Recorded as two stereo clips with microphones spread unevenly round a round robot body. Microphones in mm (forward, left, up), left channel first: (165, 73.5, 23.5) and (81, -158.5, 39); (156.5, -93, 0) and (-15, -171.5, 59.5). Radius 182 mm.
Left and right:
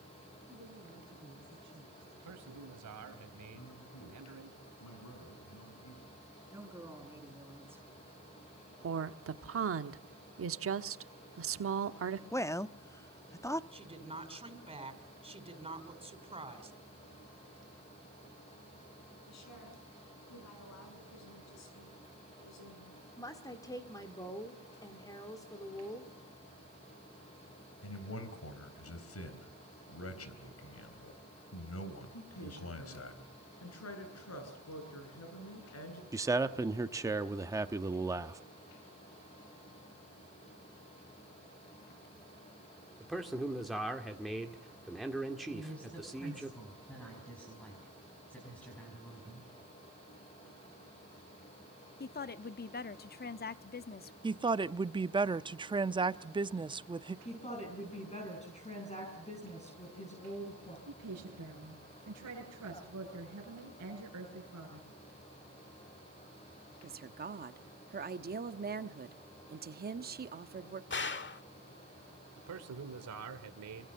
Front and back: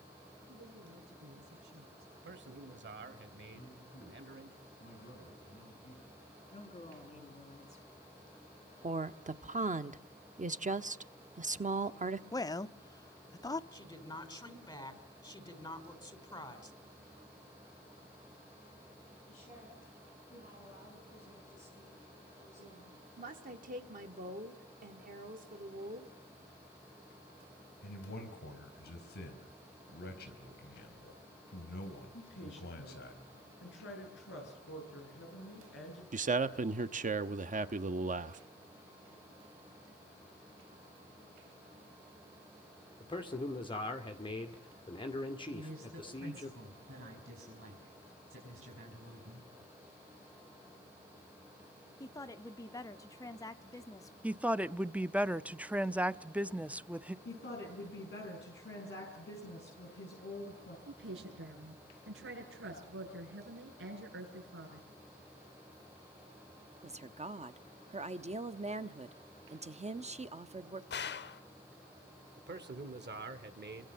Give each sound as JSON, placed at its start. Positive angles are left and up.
{"t": 0.5, "sound": "a woman speaking", "azimuth_deg": 170, "distance_m": 8.0}
{"t": 2.1, "sound": "a man speaking", "azimuth_deg": -135, "distance_m": 3.0}
{"t": 3.5, "sound": "a man speaking", "azimuth_deg": 80, "distance_m": 6.0}
{"t": 6.5, "sound": "a man speaking", "azimuth_deg": -30, "distance_m": 5.5}
{"t": 8.8, "sound": "a woman speaking", "azimuth_deg": -100, "distance_m": 1.3}
{"t": 12.3, "sound": "a woman speaking", "azimuth_deg": 0, "distance_m": 0.8}
{"t": 13.7, "sound": "a woman speaking", "azimuth_deg": -40, "distance_m": 5.0}
{"t": 19.3, "sound": "a woman speaking", "azimuth_deg": 85, "distance_m": 8.0}
{"t": 23.2, "sound": "a woman speaking", "azimuth_deg": 145, "distance_m": 1.6}
{"t": 27.8, "sound": "a man speaking", "azimuth_deg": 55, "distance_m": 3.5}
{"t": 32.1, "sound": "a woman speaking", "azimuth_deg": 60, "distance_m": 8.0}
{"t": 36.1, "sound": "a man speaking", "azimuth_deg": -175, "distance_m": 0.8}
{"t": 43.0, "sound": "a man speaking", "azimuth_deg": -20, "distance_m": 2.0}
{"t": 45.5, "sound": "a woman speaking", "azimuth_deg": 155, "distance_m": 5.5}
{"t": 52.0, "sound": "a woman speaking", "azimuth_deg": 60, "distance_m": 0.7}
{"t": 54.2, "sound": "a woman speaking", "azimuth_deg": -50, "distance_m": 0.7}
{"t": 57.2, "sound": "a woman speaking", "azimuth_deg": 10, "distance_m": 6.0}
{"t": 60.9, "sound": "a woman speaking", "azimuth_deg": -160, "distance_m": 8.0}
{"t": 66.8, "sound": "a woman speaking", "azimuth_deg": -95, "distance_m": 1.3}
{"t": 70.9, "sound": "a gunshot", "azimuth_deg": 30, "distance_m": 1.2}
{"t": 72.4, "sound": "a man speaking", "azimuth_deg": -120, "distance_m": 1.9}